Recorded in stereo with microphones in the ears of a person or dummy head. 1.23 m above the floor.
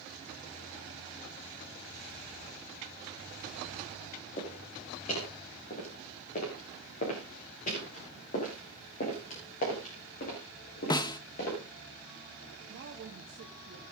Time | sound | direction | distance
4.4 | footsteps | 40° left (ahead or behind) | 7.5 m
10.9 | a snare drum | 25° left (ahead or behind) | 0.8 m
12.7 | a woman speaking | 50° right (ahead or behind) | 1.8 m